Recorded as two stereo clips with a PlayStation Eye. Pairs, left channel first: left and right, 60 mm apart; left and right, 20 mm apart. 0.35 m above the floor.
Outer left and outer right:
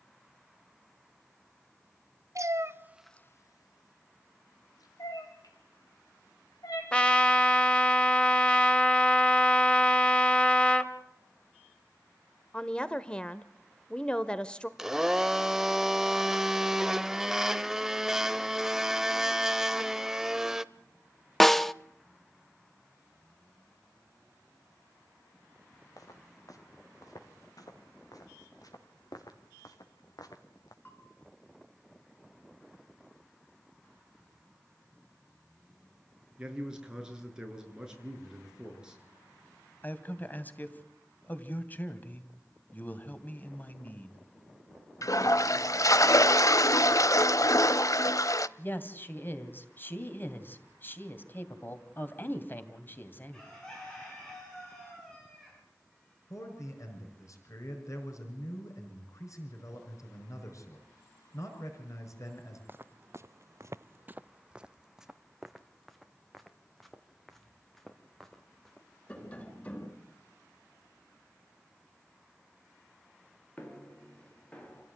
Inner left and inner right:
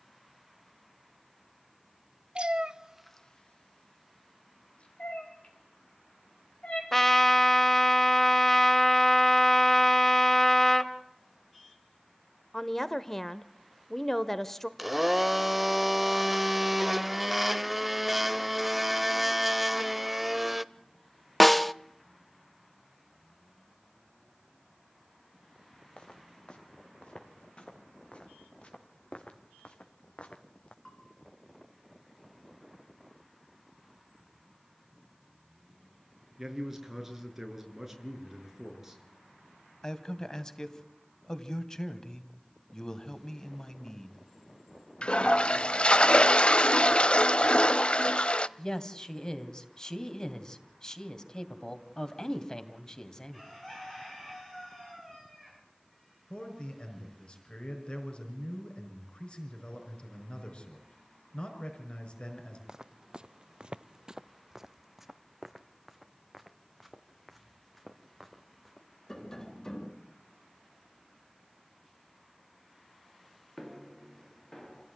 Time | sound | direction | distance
2.4 | a cat meowing | 60° right (ahead or behind) | 1.3 m
6.9 | a trumpet | 15° left (ahead or behind) | 1.6 m
12.5 | a woman speaking | 15° left (ahead or behind) | 0.9 m
14.8 | a blender | 5° right (ahead or behind) | 0.7 m
21.4 | a snare drum | 5° left (ahead or behind) | 0.5 m
26.0 | footsteps | 65° left (ahead or behind) | 4.5 m
30.9 | a bell | 30° left (ahead or behind) | 4 m
36.4 | a man speaking | 15° right (ahead or behind) | 6.5 m
39.8 | a man speaking | 30° left (ahead or behind) | 2.5 m
45.0 | a toilet flushing | 65° left (ahead or behind) | 0.7 m
48.6 | a woman speaking | 35° left (ahead or behind) | 2.5 m
53.3 | a bird | 15° left (ahead or behind) | 9 m
56.3 | a man speaking | 55° left (ahead or behind) | 5.5 m
62.7 | footsteps | 35° right (ahead or behind) | 0.9 m
69.1 | tapping | 25° left (ahead or behind) | 5 m
73.6 | footsteps | 25° left (ahead or behind) | 5.5 m